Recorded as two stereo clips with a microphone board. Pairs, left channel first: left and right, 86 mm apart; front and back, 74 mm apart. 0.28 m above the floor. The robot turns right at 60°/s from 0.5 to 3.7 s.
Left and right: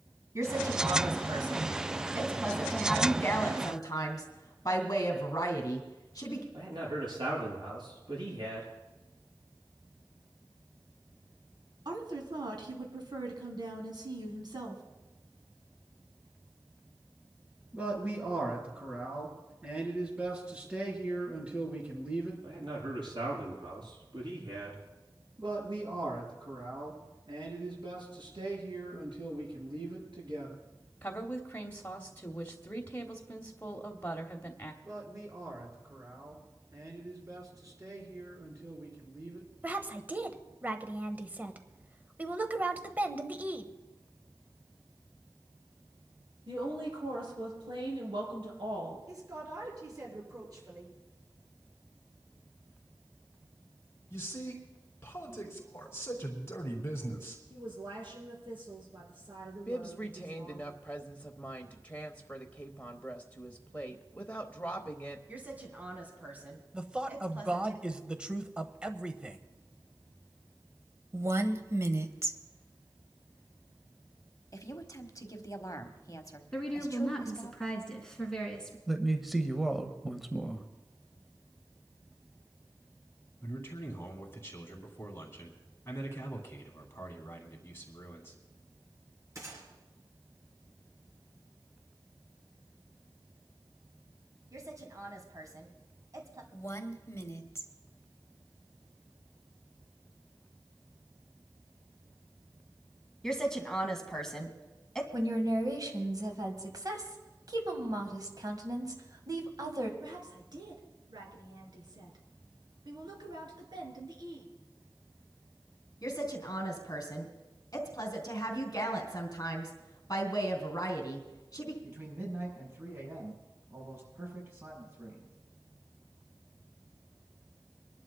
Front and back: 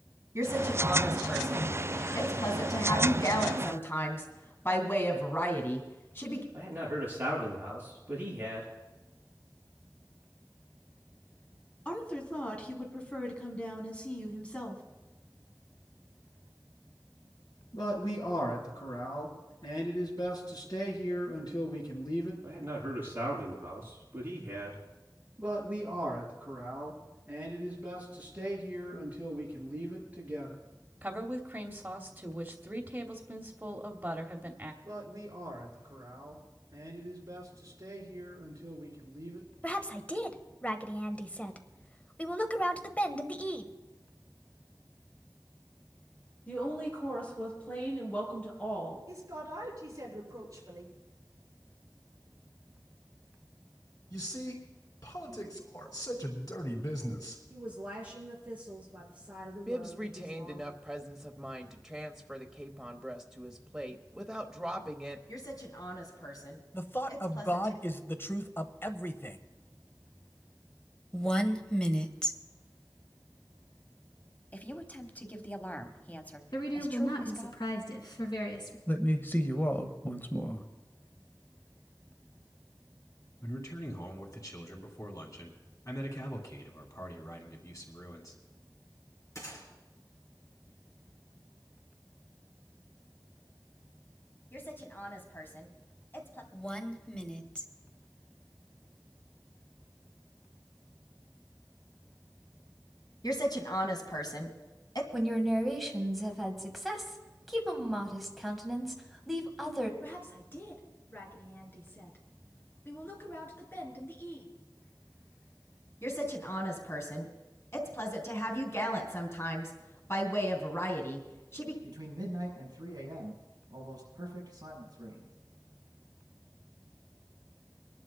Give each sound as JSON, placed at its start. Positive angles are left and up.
{"t": 0.3, "sound": "a woman speaking", "azimuth_deg": -135, "distance_m": 2.5}
{"t": 6.5, "sound": "a man speaking", "azimuth_deg": -115, "distance_m": 7.0}
{"t": 11.8, "sound": "a woman speaking", "azimuth_deg": -70, "distance_m": 2.5}
{"t": 17.7, "sound": "a man speaking", "azimuth_deg": -15, "distance_m": 4.5}
{"t": 22.4, "sound": "a man speaking", "azimuth_deg": -115, "distance_m": 8.0}
{"t": 25.4, "sound": "a man speaking", "azimuth_deg": -105, "distance_m": 6.0}
{"t": 31.0, "sound": "a woman speaking", "azimuth_deg": 135, "distance_m": 1.1}
{"t": 34.8, "sound": "a man speaking", "azimuth_deg": -135, "distance_m": 5.0}
{"t": 39.6, "sound": "a woman speaking", "azimuth_deg": -45, "distance_m": 1.0}
{"t": 46.5, "sound": "a woman speaking", "azimuth_deg": -70, "distance_m": 6.0}
{"t": 49.1, "sound": "a woman speaking", "azimuth_deg": -135, "distance_m": 6.0}
{"t": 54.1, "sound": "a man speaking", "azimuth_deg": 30, "distance_m": 4.0}
{"t": 57.5, "sound": "a woman speaking", "azimuth_deg": -105, "distance_m": 5.0}
{"t": 59.7, "sound": "a woman speaking", "azimuth_deg": 110, "distance_m": 0.9}
{"t": 65.3, "sound": "a woman speaking", "azimuth_deg": -20, "distance_m": 3.0}
{"t": 66.7, "sound": "a man speaking", "azimuth_deg": -20, "distance_m": 1.0}
{"t": 71.1, "sound": "a woman speaking", "azimuth_deg": -70, "distance_m": 1.1}
{"t": 74.5, "sound": "a woman speaking", "azimuth_deg": 60, "distance_m": 1.4}
{"t": 76.5, "sound": "a woman speaking", "azimuth_deg": 10, "distance_m": 3.5}
{"t": 78.9, "sound": "a man speaking", "azimuth_deg": -5, "distance_m": 1.0}
{"t": 83.4, "sound": "a man speaking", "azimuth_deg": 30, "distance_m": 3.0}
{"t": 89.3, "sound": "a gunshot", "azimuth_deg": -40, "distance_m": 5.0}
{"t": 94.5, "sound": "a woman speaking", "azimuth_deg": -55, "distance_m": 2.5}
{"t": 96.5, "sound": "a woman speaking", "azimuth_deg": 70, "distance_m": 1.3}
{"t": 103.2, "sound": "a woman speaking", "azimuth_deg": 5, "distance_m": 2.0}
{"t": 105.1, "sound": "a woman speaking", "azimuth_deg": -90, "distance_m": 2.0}
{"t": 110.0, "sound": "a woman speaking", "azimuth_deg": -60, "distance_m": 3.5}
{"t": 116.0, "sound": "a woman speaking", "azimuth_deg": 50, "distance_m": 3.0}
{"t": 121.8, "sound": "a man speaking", "azimuth_deg": -145, "distance_m": 6.5}